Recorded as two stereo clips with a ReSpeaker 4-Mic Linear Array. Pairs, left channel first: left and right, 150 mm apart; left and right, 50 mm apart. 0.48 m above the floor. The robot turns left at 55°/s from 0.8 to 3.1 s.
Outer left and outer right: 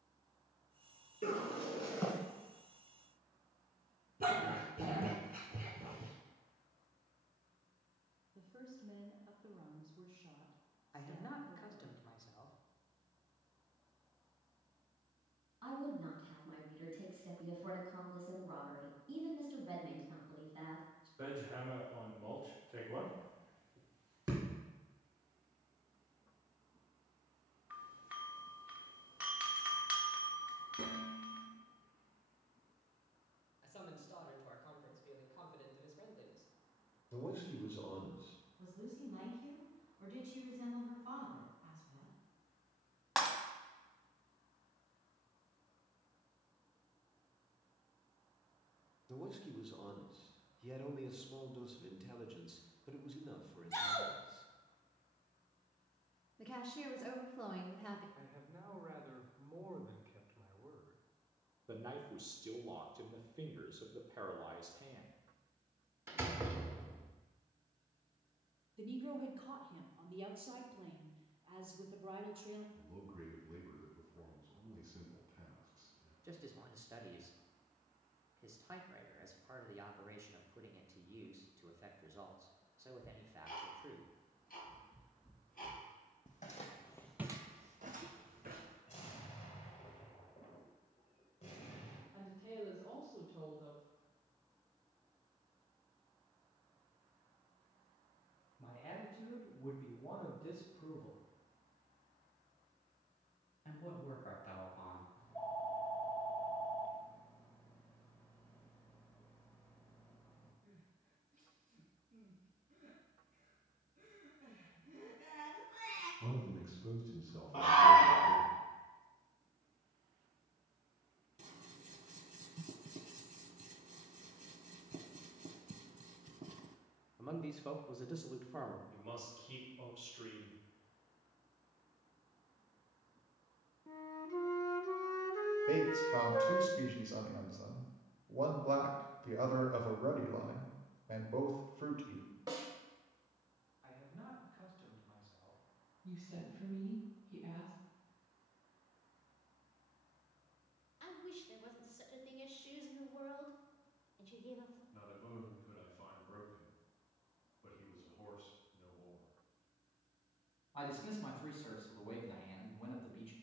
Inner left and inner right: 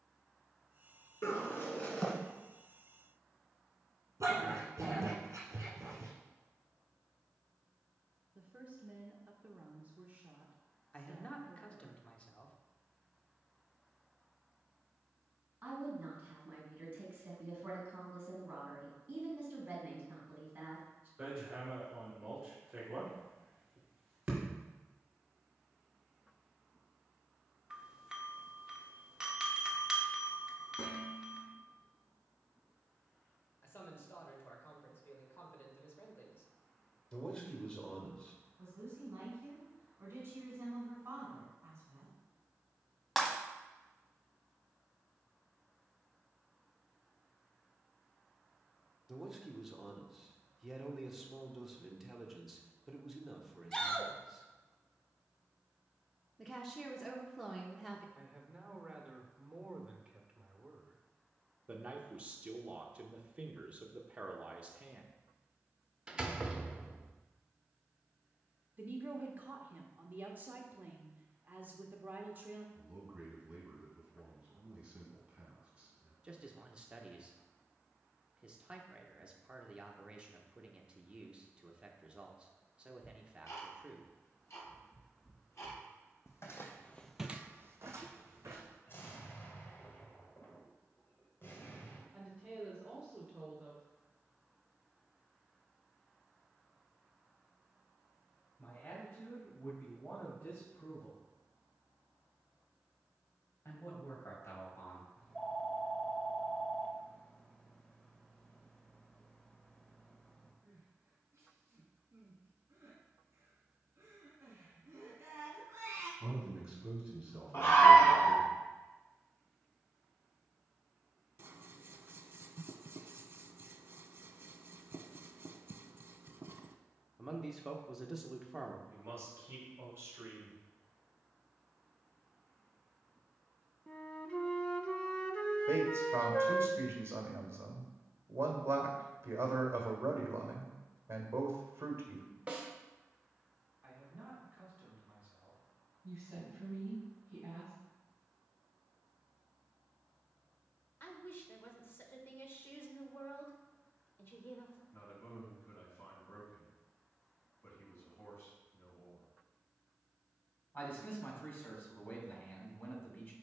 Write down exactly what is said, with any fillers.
The first men up the rungs were shot. I have not accustomed myself. I would not have my reader take Sepia for an accomplice in robbery. Even Mister Redmayne did not believe that. Sledgehammer on mulch. Take one. I summoned Stoddard to our conference, feeling confident of his friendliness. I wished he was honest. Was Lucy like him? Or did she resemble her father? That's what. Nowitzki was honest. He had only a small dose of intelligence, but it was enough for his happiness. The cashier was overflowing with happiness. I have now rather more than kept my word. The knife was still locked in the fingers of the paralyzed hand. The Negro had caught him on the outside plane, as with the bridle trail. A low grade of labor that performs only simple tasks. Just as one studies his typewriter as part of the operation of putting it to use to effect results, so with any fact or truth. And the tale is also told of my attitude would be one of disapproval. And what work art thou upon? One of them exposed himself in the Among these folk was a dissolute farmer. We must keep upstream. Bates found two species on the Amazon, one black, the other of a ruddy line, and both fruit-eating. I have not accustomed myself. You sent for me? He asked. I wish there wasn't such a thing as shoes in the world. And you gave up the... Not a bone could I find broken, but he was a horse no more. I dismissed my three serfs with a wave of the hand and went up the beach.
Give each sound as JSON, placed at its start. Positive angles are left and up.
{"t": 1.2, "sound": "a bird", "azimuth_deg": 60, "distance_m": 1.8}
{"t": 4.2, "sound": "a dog barking", "side_deg": -80, "distance_m": 2.5}
{"t": 8.3, "sound": "a woman speaking", "side_deg": -30, "distance_m": 0.9}
{"t": 10.9, "sound": "a man speaking", "side_deg": 25, "distance_m": 1.0}
{"t": 15.6, "sound": "a woman speaking", "side_deg": -35, "distance_m": 3.0}
{"t": 21.2, "sound": "hammering", "side_deg": -30, "distance_m": 3.0}
{"t": 27.7, "sound": "a doorbell", "side_deg": -10, "distance_m": 1.1}
{"t": 30.8, "sound": "dishes clattering", "side_deg": 75, "distance_m": 2.5}
{"t": 33.6, "sound": "a man speaking", "side_deg": 50, "distance_m": 1.8}
{"t": 37.1, "sound": "a man speaking", "side_deg": 15, "distance_m": 2.0}
{"t": 38.6, "sound": "a woman speaking", "side_deg": -60, "distance_m": 2.0}
{"t": 43.2, "sound": "breaking glass", "side_deg": 0, "distance_m": 1.4}
{"t": 49.1, "sound": "a man speaking", "side_deg": -5, "distance_m": 1.1}
{"t": 53.7, "sound": "a shout", "side_deg": 20, "distance_m": 1.2}
{"t": 56.4, "sound": "a woman speaking", "side_deg": 5, "distance_m": 0.9}
{"t": 58.1, "sound": "a man speaking", "side_deg": -20, "distance_m": 1.2}
{"t": 61.7, "sound": "a man speaking", "side_deg": -25, "distance_m": 0.7}
{"t": 66.1, "sound": "a door slam", "side_deg": -15, "distance_m": 1.0}
{"t": 68.8, "sound": "a woman speaking", "side_deg": -35, "distance_m": 1.1}
{"t": 72.8, "sound": "a man speaking", "side_deg": -25, "distance_m": 4.0}
{"t": 76.2, "sound": "a man speaking", "side_deg": -20, "distance_m": 0.9}
{"t": 83.0, "sound": "ticking", "side_deg": 70, "distance_m": 3.5}
{"t": 86.3, "sound": "footsteps", "side_deg": 60, "distance_m": 1.5}
{"t": 88.9, "sound": "an explosion", "side_deg": 50, "distance_m": 1.9}
{"t": 92.1, "sound": "a woman speaking", "side_deg": -25, "distance_m": 1.5}
{"t": 98.6, "sound": "a man speaking", "side_deg": 40, "distance_m": 3.0}
{"t": 103.7, "sound": "a man speaking", "side_deg": 60, "distance_m": 2.0}
{"t": 105.2, "sound": "a phone ringing", "side_deg": 15, "distance_m": 1.3}
{"t": 110.6, "sound": "crying", "side_deg": -60, "distance_m": 2.5}
{"t": 116.2, "sound": "a man speaking", "side_deg": -25, "distance_m": 3.0}
{"t": 117.5, "sound": "a scream", "side_deg": 60, "distance_m": 1.4}
{"t": 121.4, "sound": "scissors", "side_deg": -55, "distance_m": 0.5}
{"t": 127.2, "sound": "a man speaking", "side_deg": -5, "distance_m": 0.7}
{"t": 128.9, "sound": "a man speaking", "side_deg": -55, "distance_m": 3.0}
{"t": 133.9, "sound": "a flute", "side_deg": 25, "distance_m": 0.6}
{"t": 135.7, "sound": "a man speaking", "side_deg": -60, "distance_m": 1.5}
{"t": 142.5, "sound": "a snare drum", "side_deg": -25, "distance_m": 1.4}
{"t": 143.8, "sound": "a man speaking", "side_deg": -35, "distance_m": 3.5}
{"t": 146.0, "sound": "a woman speaking", "side_deg": -60, "distance_m": 3.5}
{"t": 151.0, "sound": "a woman speaking", "side_deg": 45, "distance_m": 1.3}
{"t": 154.9, "sound": "a man speaking", "side_deg": 55, "distance_m": 3.5}
{"t": 160.7, "sound": "a man speaking", "side_deg": 40, "distance_m": 2.5}